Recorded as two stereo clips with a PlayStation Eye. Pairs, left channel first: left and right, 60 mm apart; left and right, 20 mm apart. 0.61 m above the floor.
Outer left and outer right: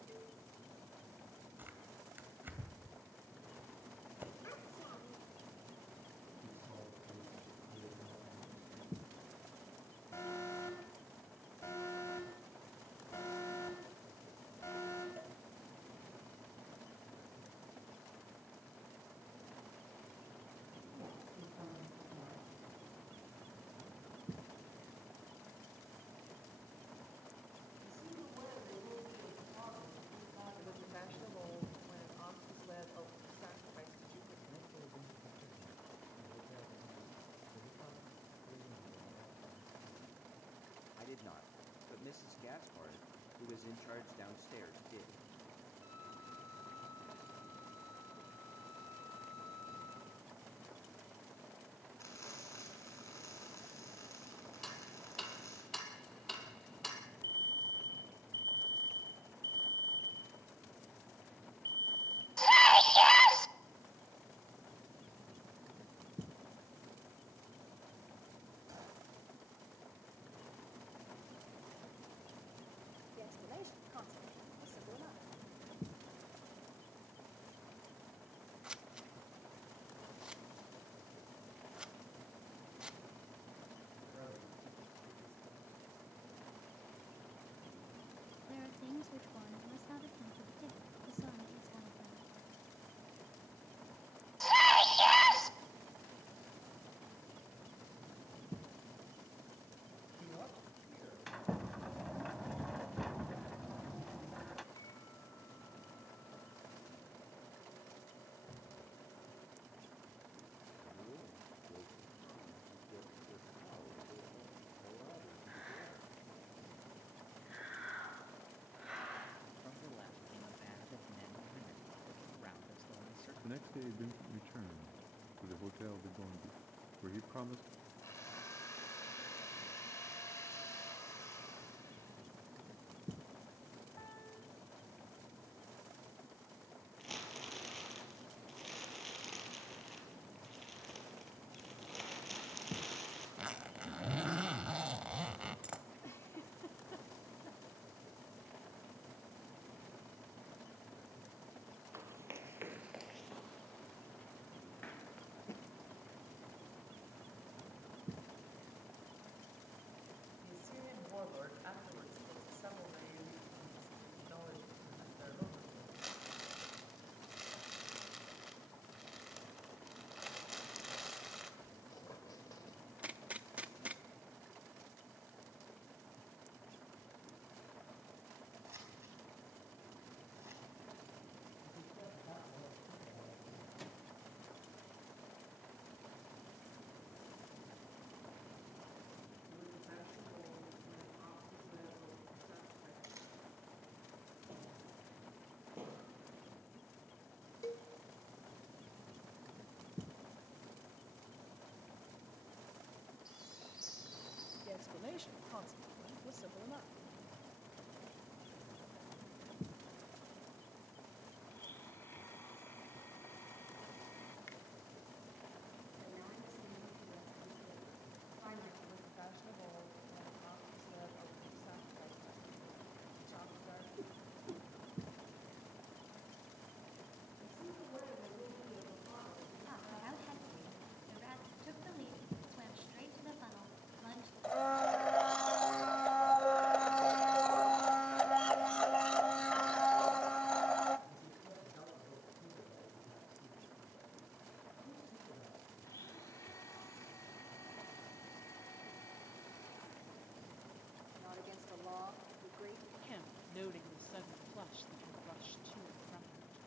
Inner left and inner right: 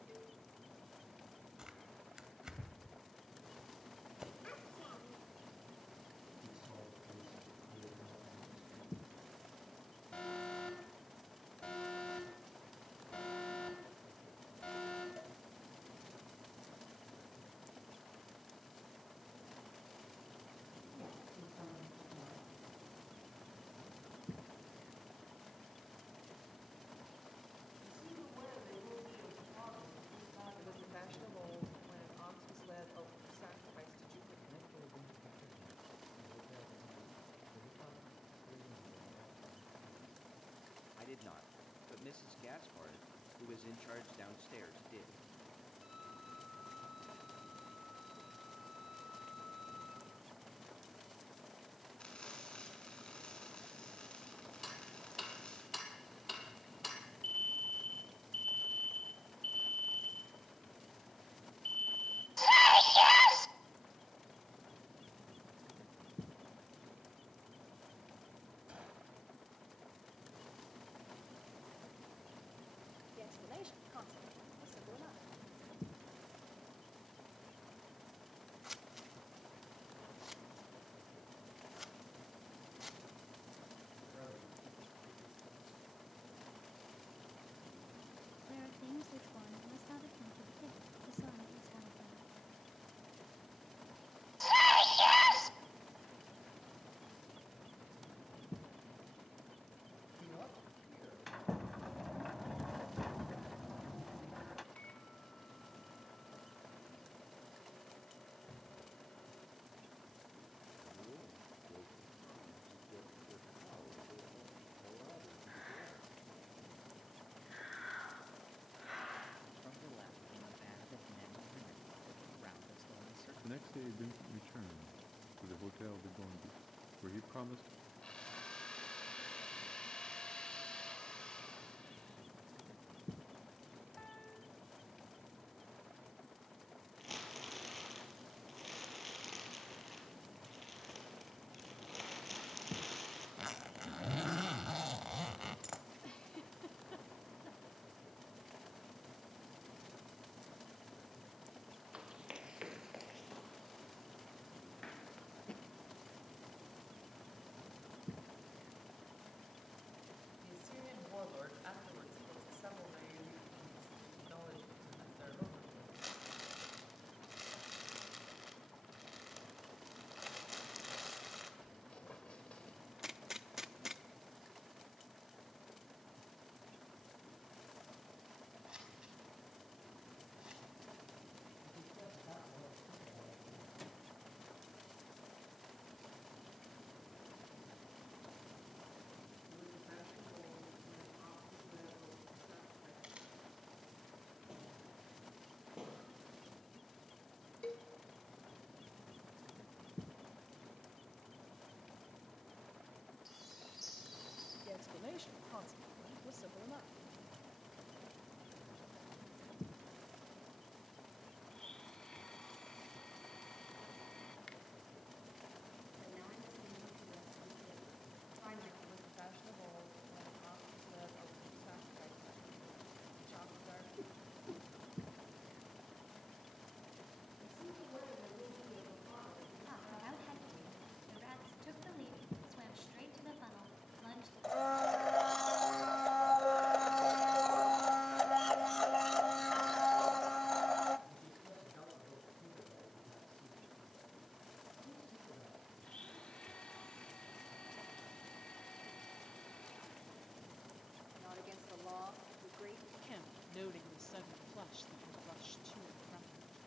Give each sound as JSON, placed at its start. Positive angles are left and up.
{"t": 0.1, "sound": "a cowbell", "side_deg": -30, "distance_m": 2.5}
{"t": 1.6, "sound": "tearing paper", "side_deg": -35, "distance_m": 2.5}
{"t": 4.4, "sound": "a child speaking", "side_deg": 55, "distance_m": 1.4}
{"t": 6.4, "sound": "a man speaking", "side_deg": -40, "distance_m": 5.0}
{"t": 10.1, "sound": "an alarm", "side_deg": 50, "distance_m": 4.5}
{"t": 15.2, "sound": "a cowbell", "side_deg": -30, "distance_m": 1.1}
{"t": 20.9, "sound": "a woman speaking", "side_deg": -50, "distance_m": 5.0}
{"t": 27.8, "sound": "a woman speaking", "side_deg": -50, "distance_m": 5.5}
{"t": 30.6, "sound": "a woman speaking", "side_deg": 25, "distance_m": 3.0}
{"t": 34.5, "sound": "a man speaking", "side_deg": 40, "distance_m": 2.5}
{"t": 41.0, "sound": "a man speaking", "side_deg": 55, "distance_m": 0.8}
{"t": 45.8, "sound": "a flute", "side_deg": -40, "distance_m": 7.0}
{"t": 52.0, "sound": "frying", "side_deg": 55, "distance_m": 5.5}
{"t": 54.6, "sound": "ticking", "side_deg": 5, "distance_m": 3.5}
{"t": 57.2, "sound": "an alarm", "side_deg": 65, "distance_m": 0.8}
{"t": 62.4, "sound": "a scream", "side_deg": 10, "distance_m": 0.6}
{"t": 68.7, "sound": "a gunshot", "side_deg": -70, "distance_m": 3.0}
{"t": 73.2, "sound": "a woman speaking", "side_deg": -50, "distance_m": 1.5}
{"t": 78.6, "sound": "scissors", "side_deg": -15, "distance_m": 0.6}
{"t": 84.0, "sound": "a man speaking", "side_deg": -45, "distance_m": 8.5}
{"t": 88.5, "sound": "a woman speaking", "side_deg": -5, "distance_m": 0.7}
{"t": 94.4, "sound": "a scream", "side_deg": 5, "distance_m": 0.8}
{"t": 99.9, "sound": "a man speaking", "side_deg": 0, "distance_m": 3.5}
{"t": 101.3, "sound": "a sliding door", "side_deg": 0, "distance_m": 0.8}
{"t": 104.8, "sound": "a microwave", "side_deg": 65, "distance_m": 1.7}
{"t": 108.5, "sound": "a cupboard door", "side_deg": -45, "distance_m": 2.5}
{"t": 110.8, "sound": "a man speaking", "side_deg": 45, "distance_m": 1.5}
{"t": 115.5, "sound": "breathing", "side_deg": -15, "distance_m": 5.0}
{"t": 119.6, "sound": "a man speaking", "side_deg": 15, "distance_m": 0.9}
{"t": 123.4, "sound": "a man speaking", "side_deg": -30, "distance_m": 0.7}
{"t": 128.0, "sound": "a drill", "side_deg": 50, "distance_m": 2.5}
{"t": 134.0, "sound": "a piano", "side_deg": 80, "distance_m": 3.5}
{"t": 137.0, "sound": "crumpling", "side_deg": 5, "distance_m": 4.5}
{"t": 143.4, "sound": "a zipper", "side_deg": -15, "distance_m": 0.9}
{"t": 146.0, "sound": "a giggle", "side_deg": 45, "distance_m": 1.0}
{"t": 151.9, "sound": "running footsteps", "side_deg": -45, "distance_m": 1.3}
{"t": 155.3, "sound": "a thud", "side_deg": 45, "distance_m": 1.6}
{"t": 160.4, "sound": "a woman speaking", "side_deg": -45, "distance_m": 4.0}
{"t": 165.9, "sound": "crumpling", "side_deg": -5, "distance_m": 2.5}
{"t": 171.6, "sound": "a squeak", "side_deg": 70, "distance_m": 0.8}
{"t": 173.0, "sound": "a gunshot", "side_deg": -25, "distance_m": 0.9}
{"t": 178.7, "sound": "scissors", "side_deg": -45, "distance_m": 5.0}
{"t": 181.6, "sound": "a man speaking", "side_deg": 75, "distance_m": 4.5}
{"t": 183.8, "sound": "a microwave", "side_deg": 0, "distance_m": 0.8}
{"t": 189.5, "sound": "a woman speaking", "side_deg": -35, "distance_m": 8.0}
{"t": 193.0, "sound": "a camera shutter", "side_deg": -55, "distance_m": 4.5}
{"t": 194.5, "sound": "a thud", "side_deg": -35, "distance_m": 5.0}
{"t": 197.6, "sound": "a cowbell", "side_deg": 60, "distance_m": 2.0}
{"t": 203.2, "sound": "a bird", "side_deg": -10, "distance_m": 9.5}
{"t": 204.7, "sound": "a woman speaking", "side_deg": -5, "distance_m": 0.9}
{"t": 211.5, "sound": "a blender", "side_deg": 40, "distance_m": 0.8}
{"t": 214.5, "sound": "a finger snap", "side_deg": 45, "distance_m": 1.5}
{"t": 216.0, "sound": "a woman speaking", "side_deg": -55, "distance_m": 5.5}
{"t": 218.8, "sound": "a woman speaking", "side_deg": 80, "distance_m": 2.5}
{"t": 224.0, "sound": "a whoosh", "side_deg": -60, "distance_m": 0.5}
{"t": 227.4, "sound": "a woman speaking", "side_deg": 5, "distance_m": 7.0}
{"t": 229.7, "sound": "a woman speaking", "side_deg": -20, "distance_m": 4.0}
{"t": 234.4, "sound": "a blender", "side_deg": 15, "distance_m": 0.8}
{"t": 241.1, "sound": "a man speaking", "side_deg": 65, "distance_m": 6.5}
{"t": 245.8, "sound": "a blender", "side_deg": 55, "distance_m": 1.5}
{"t": 251.2, "sound": "a woman speaking", "side_deg": -55, "distance_m": 1.6}
{"t": 253.0, "sound": "a woman speaking", "side_deg": 20, "distance_m": 0.8}